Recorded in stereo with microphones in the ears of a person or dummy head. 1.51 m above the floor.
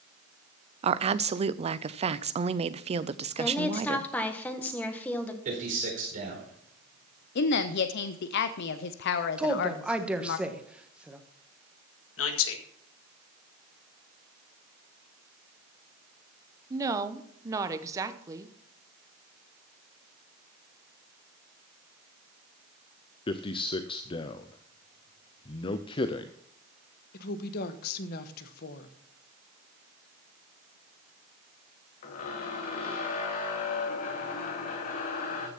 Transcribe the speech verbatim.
Our absolute lack of facts only made the field of Then discussion they'd wider. stopped by a fence near a field of fifty-six down. In them, he attains the acme of his power as Told an artist. Them, I dare Mar- say. So. ninety. No, not exactly. fifty-six down. No kidding. It will be dark soon after four.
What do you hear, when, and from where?
0.8 s a woman speaking: 30° right (ahead or behind), 0.6 m
3.4 s a woman speaking: 10° left (ahead or behind), 1.5 m
5.5 s a man speaking: 45° right (ahead or behind), 4.5 m
7.3 s a woman speaking: 65° left (ahead or behind), 0.7 m
9.4 s a woman speaking: 10° right (ahead or behind), 1.3 m
12.2 s a man speaking: 80° left, 1.9 m
16.7 s a woman speaking: 20° right (ahead or behind), 0.9 m
23.3 s a man speaking: 30° left (ahead or behind), 0.6 m
27.1 s a woman speaking: 55° left (ahead or behind), 1.2 m
32.0 s a squeak: 50° left (ahead or behind), 1.8 m